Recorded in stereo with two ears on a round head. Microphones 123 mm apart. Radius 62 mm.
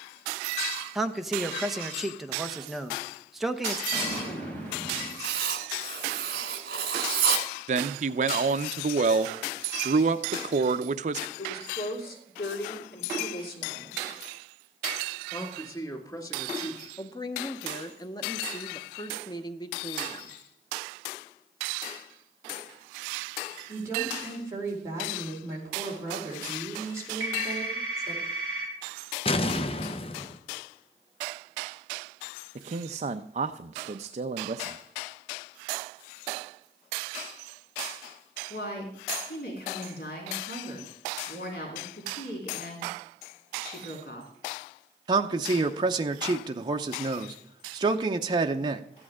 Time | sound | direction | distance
0.9 | a man speaking | centre (ahead or behind) | 0.8 m
3.9 | an explosion | 10° left (ahead or behind) | 4 m
5.2 | writing | 70° right (ahead or behind) | 1.9 m
7.7 | a man speaking | 55° right (ahead or behind) | 0.6 m
11.4 | a woman speaking | 75° left (ahead or behind) | 2.5 m
15.3 | a man speaking | 25° left (ahead or behind) | 1.9 m
17.0 | a woman speaking | 30° left (ahead or behind) | 0.9 m
23.7 | a woman speaking | 20° right (ahead or behind) | 4 m
27.2 | a phone ringing | 45° left (ahead or behind) | 7.5 m
29.2 | an explosion | 40° left (ahead or behind) | 0.7 m
32.5 | a man speaking | 45° right (ahead or behind) | 0.5 m
38.5 | a woman speaking | 75° left (ahead or behind) | 3 m
45.1 | a man speaking | 30° right (ahead or behind) | 0.7 m